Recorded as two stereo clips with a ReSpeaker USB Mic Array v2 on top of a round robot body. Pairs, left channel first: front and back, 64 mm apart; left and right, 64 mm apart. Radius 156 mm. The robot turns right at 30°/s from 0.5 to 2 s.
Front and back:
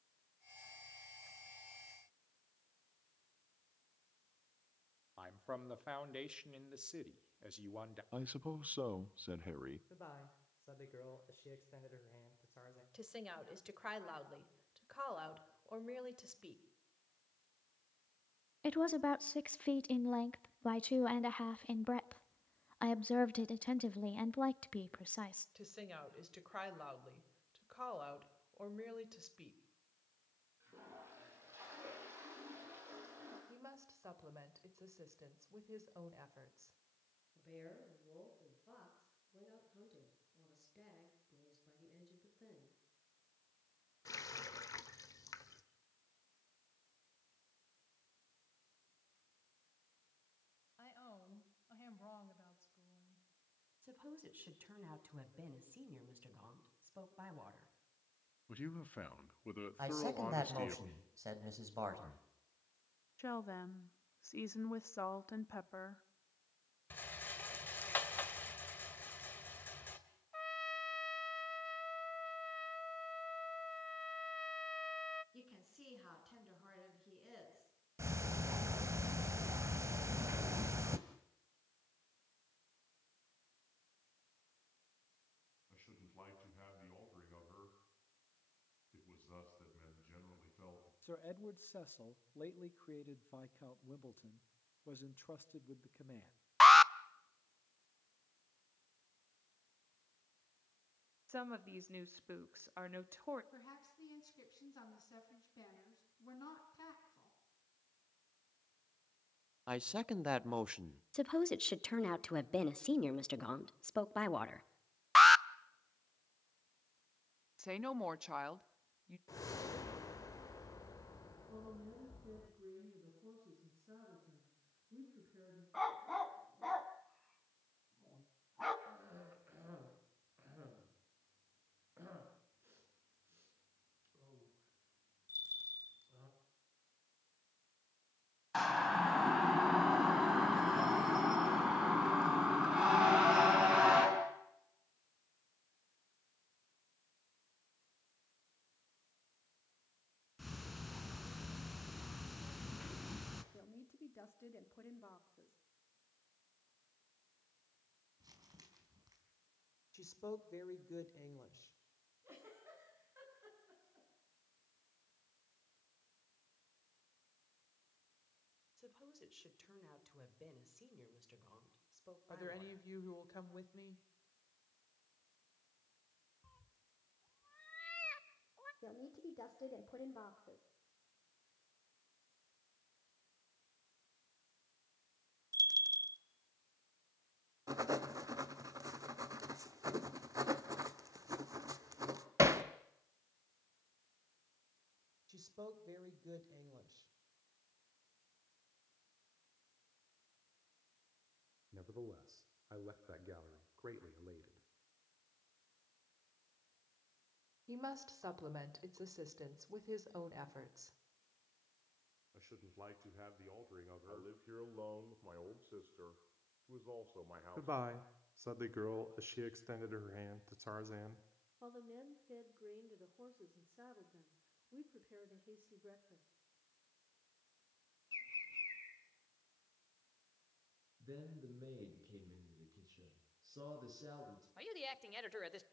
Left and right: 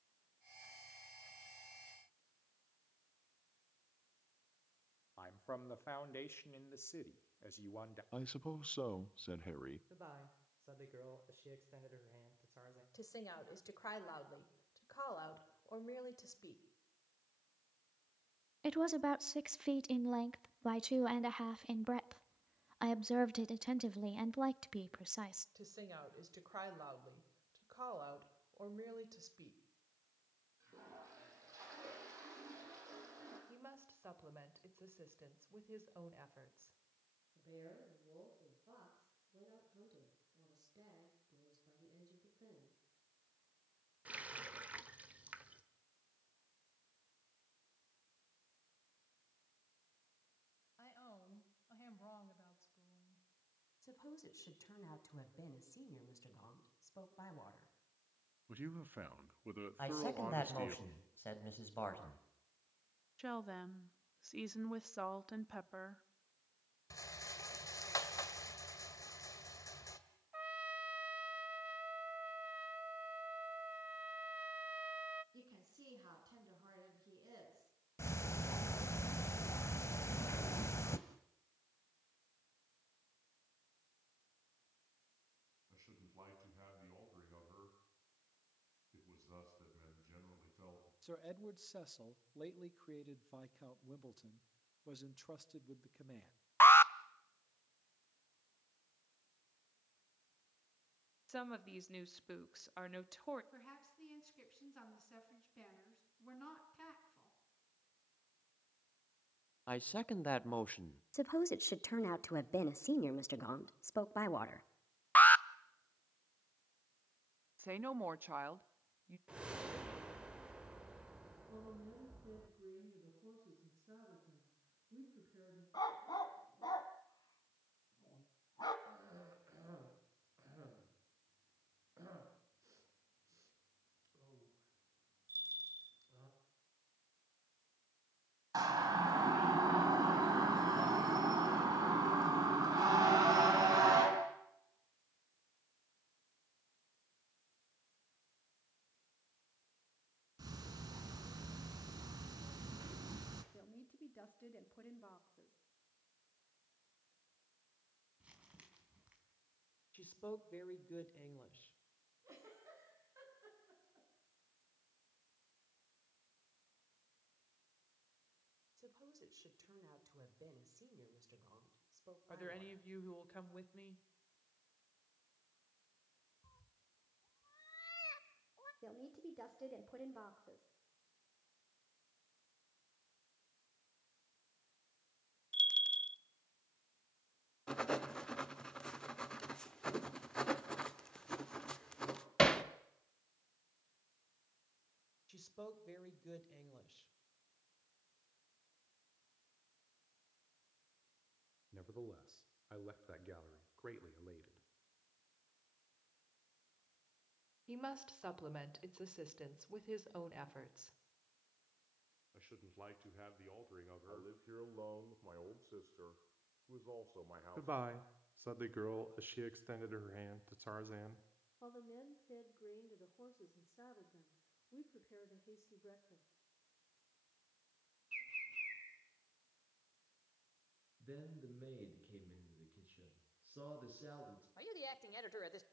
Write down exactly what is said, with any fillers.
I'm from the Foundation in the city, as you undoubtedly. I suppose so, said Harry. Goodbye, said the girl as she extended her hand to Tarzan. To sing out is to cry loudly, to call out, or merely to speak. It was about six feet in length by two and a half in breadth. I observed it attentively and liked to be precise. To sing out is to cry loudly, to call out, or merely to speak. He must supplement its assistance with his own efforts. A bear, a wolf, and a fox went out hunting, while a stag grazed by the edge of the fen. I own I am wrong about schooling. Suppose it should turn out to have been a senior, Mister Gaunt, spoke Bywater. What you have found, with a thorough I second that motion, of... said Missus Barton. Shell them, season with salt and pepper. You can see how tender-hearted he is. I shouldn't like to have the altering of her. It was thus that men generally felt. Sir Edward Cecil, lately created Viscount Wimbledon, was entrusted with the command. Some of these new spooks are notorious. Perhaps the inscriptions on the suffrage banners were not tactful. I second that motion. Suppose it should turn out to have been a senior, Mister Gaunt, spoke Bywater. Say no more, child. You... While the men fed grain to the horses and saddled them, we prepared... oh. They'll need to be dusted and put in boxes. She spoke very good English. Suppose it should turn out to have been a senior, Mister Gaunt, spoke Are there any of you who will come with me? They'll need to be dusted and put in boxes. She spoke very good English. Nevertheless, I left that gallery greatly elated. He must supplement its assistance with his own efforts. I shouldn't like to have the altering of her. I live here alone with my old sister, who is also my house. Goodbye, said the girl as she extended her hand to Tarzan. While the men fed grain to the horses and saddled them, we prepared a hasty breakfast. Then the maid came into the kitchen, saw the salads. Are you the acting editor of this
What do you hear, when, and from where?
5.2 s a man speaking: 110° left, 1.4 m
8.1 s a man speaking: 140° left, 0.8 m
9.9 s a man speaking: 50° right, 2.5 m
12.9 s a woman speaking: 100° left, 3 m
18.6 s a woman speaking: 30° right, 1.0 m
25.6 s a woman speaking: 100° right, 3 m
30.6 s a toilet flushing: 125° right, 6 m
33.5 s a woman speaking: 140° right, 2.5 m
37.4 s a woman speaking: 90° right, 10 m
44.0 s a running tap: 25° right, 1.4 m
50.8 s a woman speaking: 45° left, 4 m
53.8 s a woman speaking: 120° left, 4 m
58.5 s a man speaking: 55° right, 1.1 m
59.8 s a man speaking: 145° left, 3.5 m
63.2 s a woman speaking: 10° right, 0.9 m
66.9 s a rattle: 60° left, 2 m
70.3 s a trumpet: 70° right, 0.9 m
75.3 s a woman speaking: 95° right, 8.5 m
78.0 s ticking: 135° left, 1.2 m
85.7 s a man speaking: 65° right, 5.5 m
91.0 s a man speaking: 5° right, 1.1 m
96.6 s an alarm: 90° left, 0.7 m
101.3 s a woman speaking: straight behind, 1.5 m
103.5 s a woman speaking: 5° left, 6.5 m
109.7 s a man speaking: 120° left, 0.8 m
111.1 s a woman speaking: 75° left, 1.0 m
115.2 s an alarm: 90° left, 0.7 m
117.6 s a woman speaking: 110° right, 0.8 m
119.3 s a whoosh: 20° right, 3 m
121.5 s a woman speaking: 130° right, 7.5 m
125.7 s a dog barking: 90° left, 1.6 m
128.9 s a cough: 125° right, 6.5 m
135.3 s a bell: 45° right, 3.5 m
138.5 s a siren: 90° right, 4.5 m; by 144.1 s 105° right, 7 m
150.4 s ticking: 90° right, 2 m
153.5 s a woman speaking: 35° left, 1.8 m
158.2 s crumpling: 160° right, 4 m
159.9 s a woman speaking: 30° left, 2.5 m
162.2 s a giggle: 130° right, 7.5 m
168.8 s a woman speaking: 95° right, 3 m
172.3 s a woman speaking: 20° left, 2 m
176.4 s a cat meowing: 75° left, 0.7 m
178.8 s a woman speaking: 5° right, 2 m
185.5 s a bell: 160° left, 0.5 m
187.7 s writing: 165° left, 1.5 m
192.4 s hammering: 165° left, 1.5 m
195.3 s a woman speaking: 175° left, 2.5 m
201.7 s a man speaking: 170° right, 1.8 m
207.7 s a woman speaking: 165° right, 2.5 m
212.3 s a man speaking: 155° right, 2.0 m
214.1 s a man speaking: 125° right, 1.7 m
217.6 s a man speaking: 140° right, 1.5 m
221.6 s a woman speaking: 120° left, 1.9 m
228.1 s a bird: 10° right, 6 m
231.0 s a man speaking: 155° right, 8 m
234.6 s a man speaking: 90° left, 1.6 m